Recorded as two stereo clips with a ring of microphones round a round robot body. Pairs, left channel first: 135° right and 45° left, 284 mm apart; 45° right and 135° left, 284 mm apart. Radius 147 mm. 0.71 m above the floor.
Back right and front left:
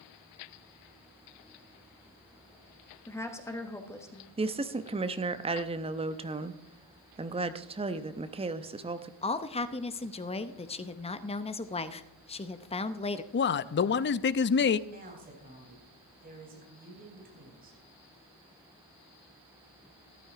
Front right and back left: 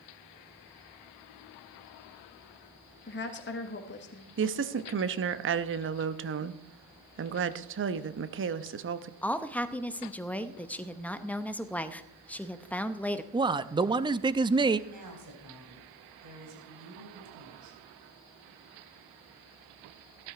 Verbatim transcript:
Perhaps utter hopelessness. The assistant commissioner added in a low tone, I'm glad to tell you that Michaelis is altered. All the happiness and joy that she had not known as a wife, she had found later. What? The one as big as me?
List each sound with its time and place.
3.1 s a woman speaking: 60° right, 1.3 m
4.4 s a woman speaking: 110° left, 0.8 m
9.2 s a woman speaking: 120° right, 0.7 m
13.3 s a man speaking: 160° right, 0.5 m
14.9 s a woman speaking: 105° left, 4.5 m